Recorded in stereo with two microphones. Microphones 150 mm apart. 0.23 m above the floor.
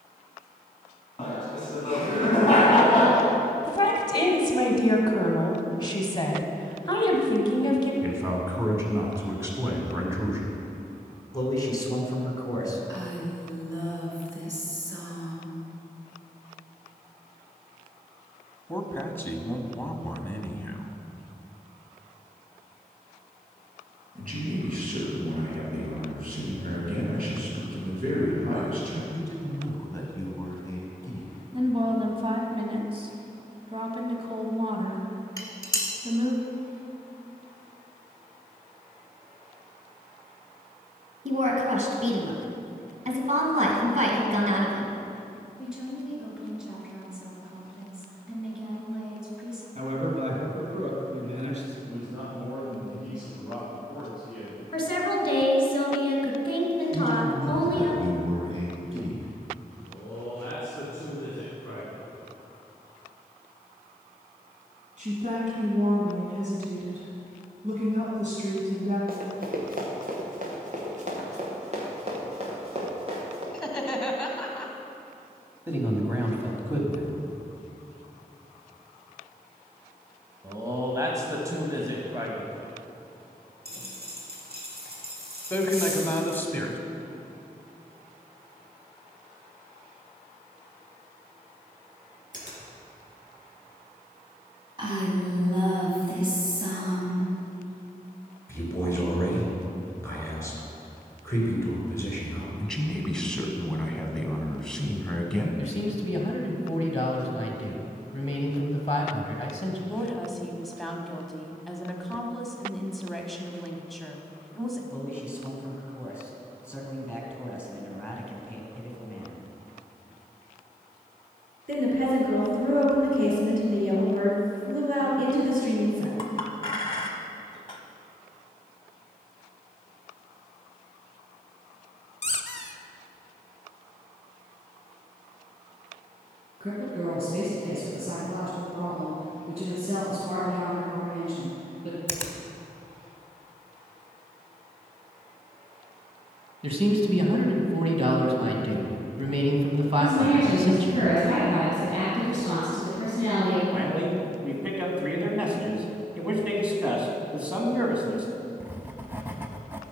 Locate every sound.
1.2 s laughter: 30° left (ahead or behind), 2 m
3.6 s a woman speaking: 30° left (ahead or behind), 1.2 m
8.0 s a man speaking: 15° right (ahead or behind), 2.0 m
11.3 s a man speaking: 25° left (ahead or behind), 1.8 m
12.9 s a woman speaking: 20° right (ahead or behind), 3 m
18.7 s a man speaking: 15° left (ahead or behind), 1.1 m
24.1 s a man speaking: 60° right (ahead or behind), 3.5 m
29.1 s a man speaking: 20° left (ahead or behind), 1.6 m
31.5 s a woman speaking: 35° right (ahead or behind), 1.5 m
35.4 s dishes clattering: 25° left (ahead or behind), 1.8 m
41.2 s a woman speaking: 50° right (ahead or behind), 1.6 m
45.6 s a woman speaking: 5° right (ahead or behind), 4 m
49.8 s a man speaking: 50° right (ahead or behind), 2 m
51.9 s a man speaking: 5° right (ahead or behind), 3 m
54.7 s a woman speaking: 35° left (ahead or behind), 1.9 m
56.9 s a man speaking: 45° right (ahead or behind), 3 m
59.9 s a man speaking: 15° left (ahead or behind), 2 m
65.0 s a woman speaking: 55° right (ahead or behind), 1.8 m
69.1 s running footsteps: 70° right (ahead or behind), 2.5 m; by 73.4 s 35° right (ahead or behind), 4 m
73.5 s laughter: 5° left (ahead or behind), 1.7 m
75.7 s a man speaking: 15° right (ahead or behind), 1.6 m
80.4 s a man speaking: 20° right (ahead or behind), 1.1 m
83.7 s a dropped coin: 90° right, 2.5 m
85.5 s a man speaking: 15° left (ahead or behind), 1.1 m
92.3 s a finger snap: 50° right (ahead or behind), 3.5 m
94.8 s a woman speaking: 30° right (ahead or behind), 1.9 m
98.5 s a man speaking: 20° left (ahead or behind), 3 m
102.6 s a man speaking: 5° left (ahead or behind), 1.4 m
105.6 s a man speaking: 25° left (ahead or behind), 1.3 m
109.9 s a woman speaking: centre (ahead or behind), 1.1 m
114.9 s a man speaking: 5° right (ahead or behind), 2 m
121.7 s a woman speaking: 65° right (ahead or behind), 3 m
126.2 s a clink: 30° left (ahead or behind), 1.1 m
132.2 s a squeak: 45° left (ahead or behind), 0.7 m
136.6 s a woman speaking: 45° right (ahead or behind), 2.5 m
142.1 s a finger snap: 15° left (ahead or behind), 1.0 m
146.6 s a man speaking: 40° right (ahead or behind), 1.6 m
150.0 s a woman speaking: 30° left (ahead or behind), 3 m
153.7 s a man speaking: 10° right (ahead or behind), 2 m
158.6 s writing: 15° right (ahead or behind), 0.7 m